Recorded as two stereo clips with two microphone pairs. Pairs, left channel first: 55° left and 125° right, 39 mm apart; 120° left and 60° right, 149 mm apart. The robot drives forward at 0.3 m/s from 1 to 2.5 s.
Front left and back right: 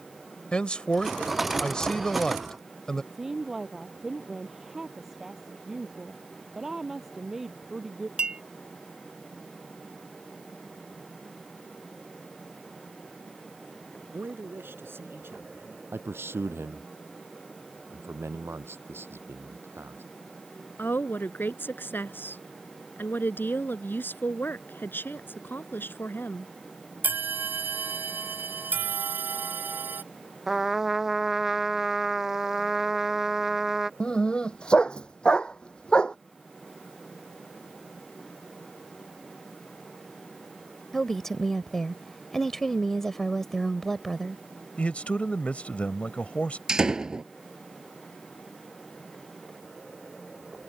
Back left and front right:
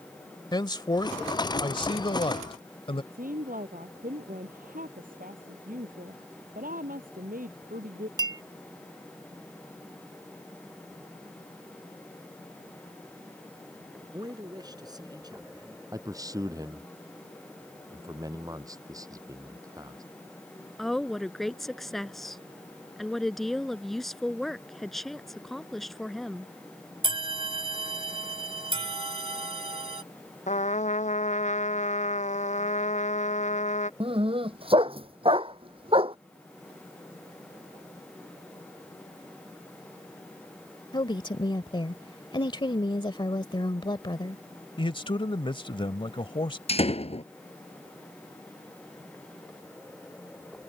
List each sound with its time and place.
0.5 s a man speaking: 95° left; by 3.0 s 120° left
3.1 s a woman speaking: 40° right
8.2 s a clink: 95° right
14.1 s a man speaking: 125° right
15.9 s a man speaking: 130° right
20.8 s a woman speaking: 30° left
27.0 s a bell: 110° right
30.5 s a trumpet: 155° left
34.0 s a dog barking: 10° right
40.9 s a woman speaking: 130° left
44.8 s a man speaking: 90° left
46.7 s a door slam: 165° left